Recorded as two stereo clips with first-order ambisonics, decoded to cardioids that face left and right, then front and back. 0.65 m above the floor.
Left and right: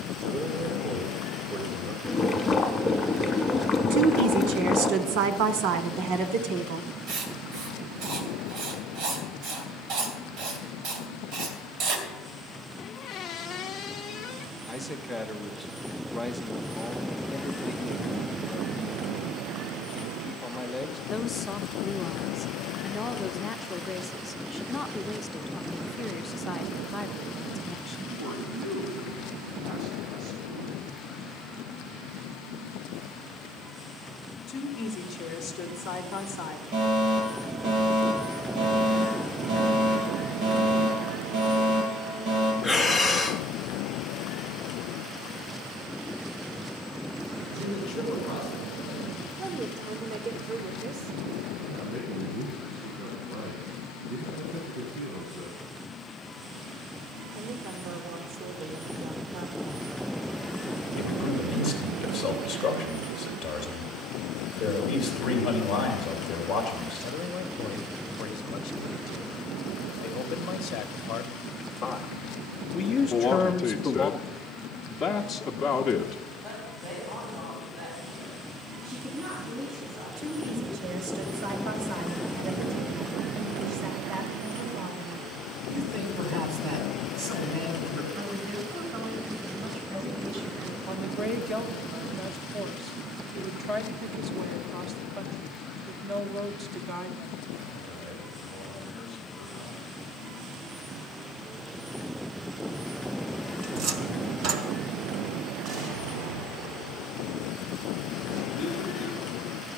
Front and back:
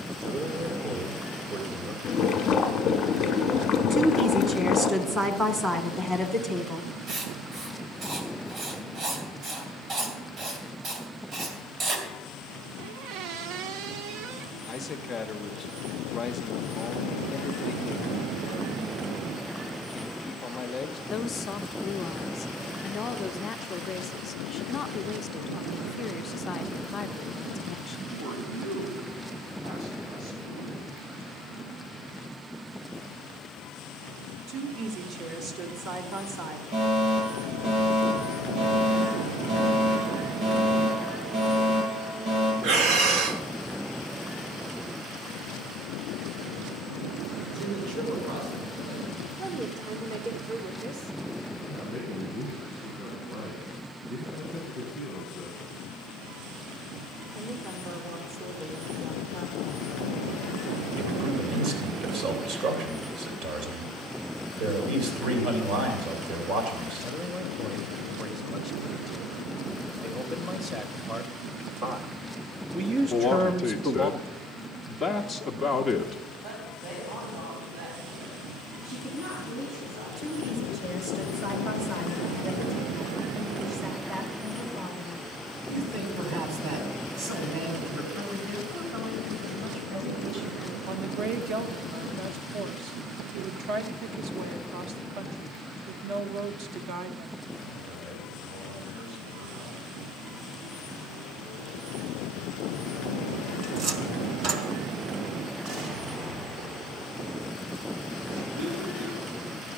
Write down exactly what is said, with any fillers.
Two easy chairs stood side by side at the head of the table. Ice crater was rising all every on my legs. Those soft blue eyes and all those natural graces should not be wasted on the inferior society of Hyrule and its connection. Two easy chairs stood side by side. Self-destruction said Tarzan. There are at least three honey lions up there watching us. Suddenly went for as much as they do. They opened my sack apart. Five. We use well, terms below. That's about it. Two easy chairs stood side by side at the table, and each sat back and looked at me. You think perhaps that some man would repel you for going into much presentation on the gray Gelton? Of course, he would try to pick his way across the country with no roads to guide him.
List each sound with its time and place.
0.2 s a man speaking: 150° right, 2 m
2.0 s boiling: 35° left, 1.3 m
3.9 s a woman speaking: 110° right, 1.4 m
7.1 s writing: 130° right, 3 m
12.8 s a squeak: 150° left, 0.7 m
14.7 s a man speaking: 5° right, 0.6 m
21.1 s a woman speaking: 35° left, 0.6 m
28.1 s a man speaking: 165° right, 5 m
34.5 s a woman speaking: 135° left, 1.5 m
36.7 s a fire alarm: 125° right, 6 m
42.6 s breathing: 175° left, 1.5 m
47.5 s a man speaking: 155° left, 5.5 m
49.4 s a woman speaking: 150° right, 2 m
51.5 s a man speaking: 120° right, 4 m
57.3 s a woman speaking: 145° right, 1.8 m
61.0 s a man speaking: 145° left, 3 m
67.0 s a man speaking: 105° left, 1.1 m
71.5 s a man speaking: 140° left, 0.7 m
73.1 s a man speaking: 100° left, 0.8 m
76.4 s a woman speaking: 155° right, 4 m
78.8 s a woman speaking: 175° right, 6.5 m
80.2 s a woman speaking: 130° right, 2 m
85.7 s a man speaking: 150° right, 3.5 m
88.2 s a woman speaking: 130° right, 4 m
90.9 s a woman speaking: 165° right, 1.2 m
97.6 s a man speaking: 160° left, 7.5 m
103.6 s a cupboard door: 135° right, 1.3 m
105.6 s an explosion: 150° right, 3.5 m
108.5 s a cough: 135° left, 4.5 m